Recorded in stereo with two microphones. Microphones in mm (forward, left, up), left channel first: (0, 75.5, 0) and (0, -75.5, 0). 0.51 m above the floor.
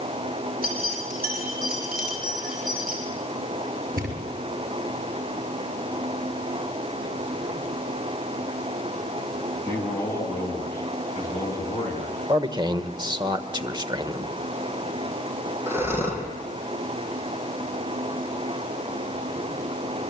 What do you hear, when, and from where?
0.6 s keys jangling: 75° right (ahead or behind), 6.5 m
4.0 s a thud: 75° right (ahead or behind), 5 m
9.6 s a man speaking: 20° left (ahead or behind), 5 m
12.3 s a man speaking: 30° right (ahead or behind), 1.3 m
15.7 s breathing: 15° right (ahead or behind), 3.5 m